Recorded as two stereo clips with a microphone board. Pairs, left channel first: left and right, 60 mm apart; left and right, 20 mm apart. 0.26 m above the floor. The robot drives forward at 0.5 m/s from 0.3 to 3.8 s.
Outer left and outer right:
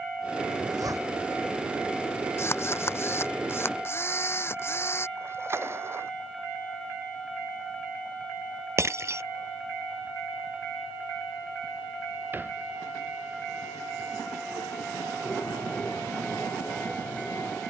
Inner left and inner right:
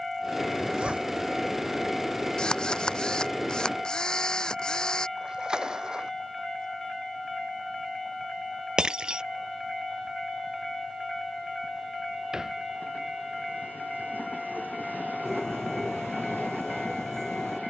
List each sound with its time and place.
0.5 s a zipper: 70° right (ahead or behind)
2.4 s a drill: 45° left (ahead or behind); by 5.1 s 40° left (ahead or behind)
5.2 s a splash: 40° right (ahead or behind)
8.8 s breaking glass: 50° right (ahead or behind)
12.3 s a thud: 30° right (ahead or behind)
15.2 s a bird: 25° left (ahead or behind)